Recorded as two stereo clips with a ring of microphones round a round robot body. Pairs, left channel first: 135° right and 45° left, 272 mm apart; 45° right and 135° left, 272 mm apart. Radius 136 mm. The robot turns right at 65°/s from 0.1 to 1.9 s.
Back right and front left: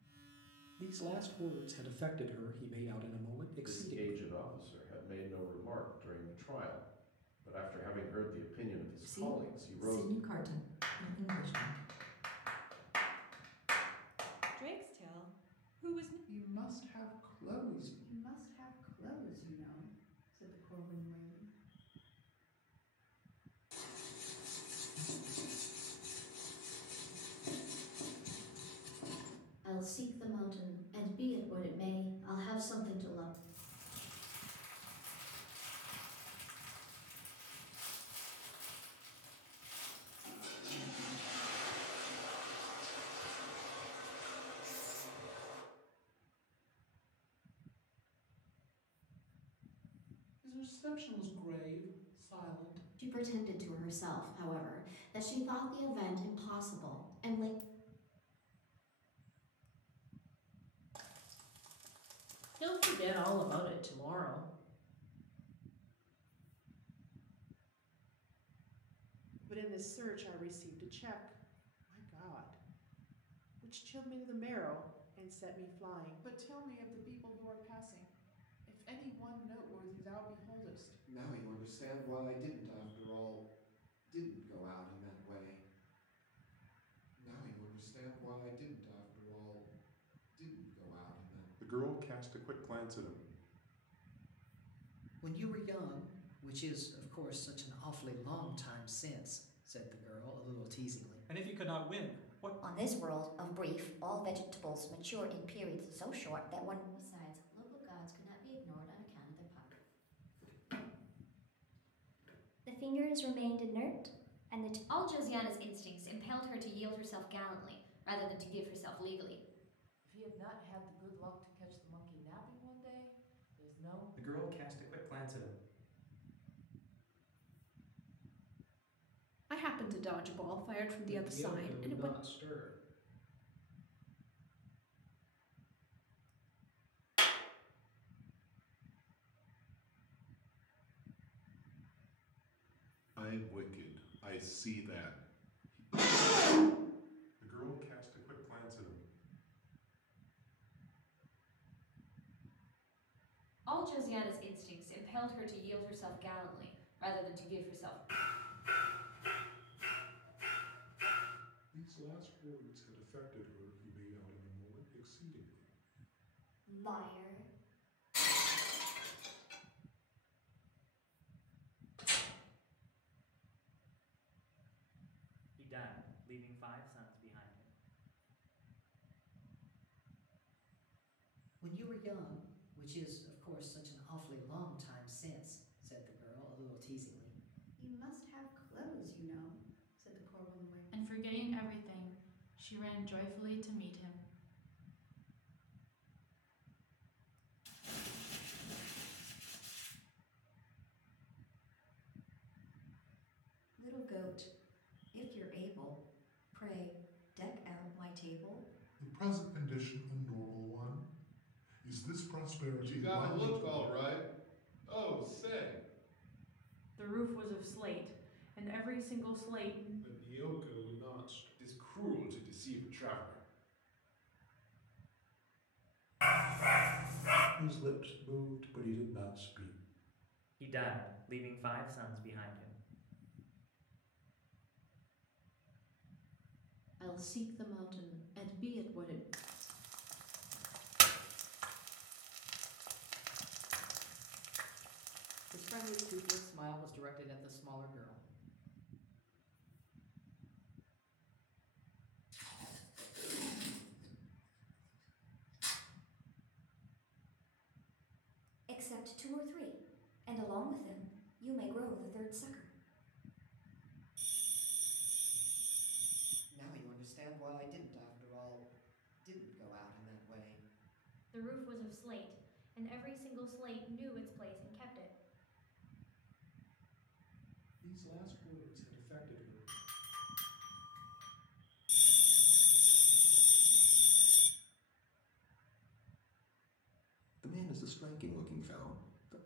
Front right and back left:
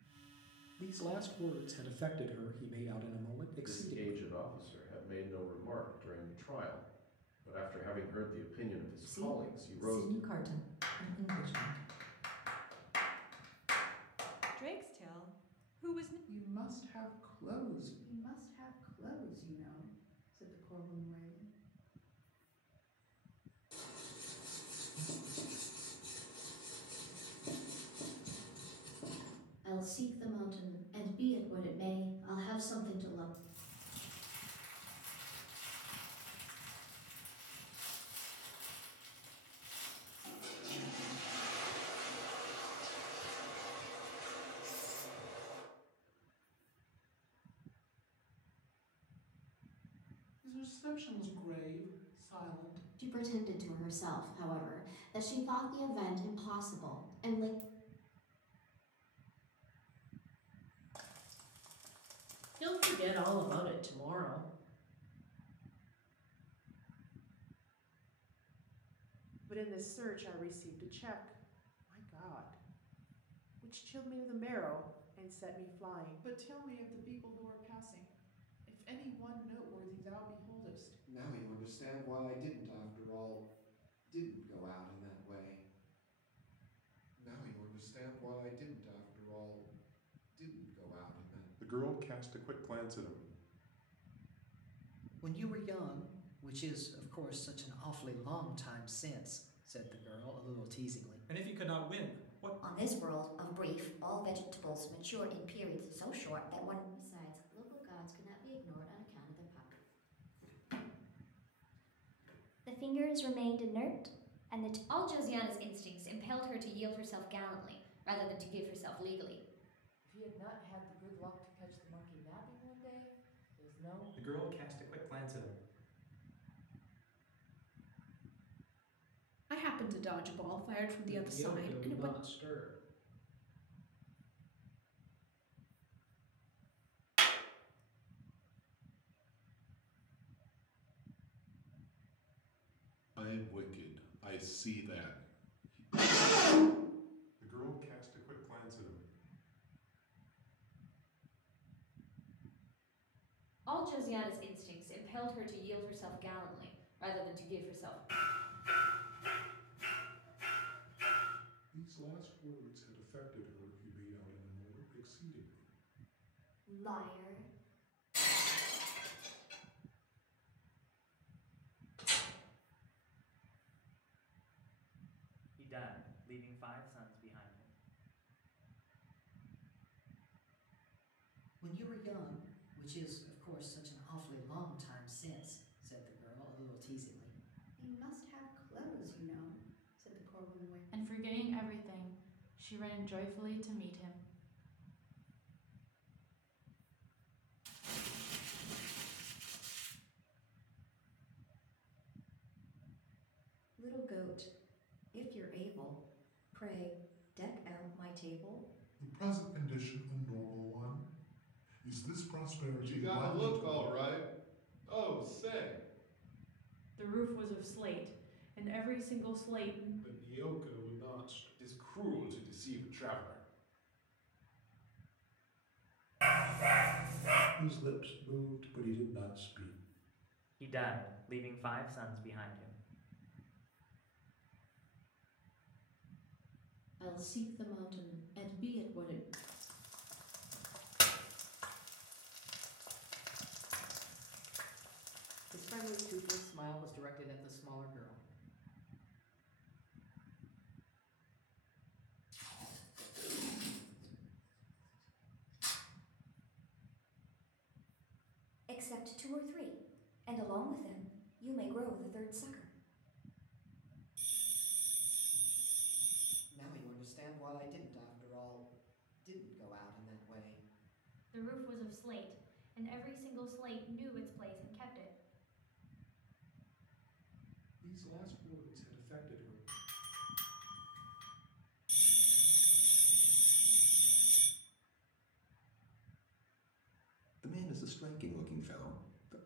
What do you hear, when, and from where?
0.8 s a man speaking: 15° left, 0.6 m; by 4.2 s 85° left, 0.6 m
3.6 s a man speaking: 95° right, 2 m
9.0 s a woman speaking: 65° left, 1.2 m
10.8 s a clap: 50° right, 0.9 m
14.6 s a woman speaking: 45° left, 0.5 m
16.3 s a woman speaking: 155° right, 1.2 m
18.0 s a woman speaking: 130° right, 1.5 m
23.7 s scissors: 120° right, 0.7 m
29.6 s a woman speaking: 90° right, 1.5 m
33.3 s crumpling: 95° right, 2 m
40.2 s a toilet flushing: 120° right, 2.0 m
44.6 s writing: 80° right, 2.5 m
50.4 s a woman speaking: 80° right, 1.8 m
53.0 s a woman speaking: 115° right, 1.7 m
57.6 s a ringtone: 170° right, 1.5 m
61.0 s frying: 70° left, 0.7 m
62.6 s a woman speaking: 175° left, 0.9 m
69.5 s a woman speaking: 60° left, 0.6 m
76.2 s a woman speaking: 165° left, 0.9 m
81.1 s a man speaking: 100° right, 0.9 m
87.2 s a man speaking: 170° left, 1.5 m
91.6 s a man speaking: 90° left, 0.6 m
95.2 s a man speaking: 130° right, 0.7 m
101.3 s a man speaking: 130° left, 0.8 m
102.6 s a woman speaking: 45° right, 0.8 m
106.9 s a woman speaking: 125° right, 1.5 m
109.7 s a drawer: 65° right, 1.7 m
112.7 s a woman speaking: 50° left, 0.6 m
114.9 s a woman speaking: 170° right, 1.0 m
120.0 s a woman speaking: 25° left, 0.8 m
124.2 s a man speaking: 95° left, 1.4 m
129.5 s a woman speaking: 135° left, 0.6 m
131.1 s a man speaking: 85° right, 1.8 m
137.2 s a clap: 150° left, 0.8 m
143.2 s a man speaking: 65° right, 0.6 m
145.9 s a scream: 70° right, 2 m
147.4 s a man speaking: 150° right, 1.7 m
153.7 s a woman speaking: 120° right, 1.9 m
158.1 s hammering: 100° right, 2 m
161.7 s a man speaking: 130° left, 1.5 m
166.7 s a woman speaking: 120° right, 1.7 m
168.1 s breaking glass: 110° right, 0.7 m
172.0 s tearing paper: 95° right, 2 m
175.6 s a man speaking: 70° left, 0.6 m
181.6 s a man speaking: 80° right, 2 m
187.8 s a woman speaking: 165° right, 1.5 m
190.9 s a woman speaking: 145° right, 0.9 m
197.7 s crumpling: 155° left, 0.8 m
203.8 s a woman speaking: 125° right, 1.0 m
209.0 s a man speaking: 100° right, 1.8 m
212.8 s a man speaking: 160° right, 1.5 m
217.0 s a woman speaking: 120° left, 0.9 m
220.0 s a man speaking: 115° right, 2.5 m
221.6 s a man speaking: 70° left, 1.0 m
226.2 s a dog barking: 160° right, 0.9 m
227.6 s a man speaking: 135° left, 1.4 m
230.6 s a man speaking: 40° left, 0.6 m
237.0 s a woman speaking: 55° right, 0.6 m
239.3 s frying: 30° left, 0.6 m
245.5 s a man speaking: 15° left, 0.6 m
252.3 s tape being pulled: 90° right, 2 m
258.7 s a woman speaking: 55° left, 1.1 m
264.2 s a bell: 95° left, 1.0 m
266.5 s a man speaking: 5° left, 0.8 m
271.3 s a woman speaking: 135° left, 1.3 m
277.8 s a man speaking: straight behind, 1.4 m
279.7 s a doorbell: 115° right, 2.5 m
281.9 s a bell: 130° right, 0.5 m
287.4 s a man speaking: 80° right, 0.6 m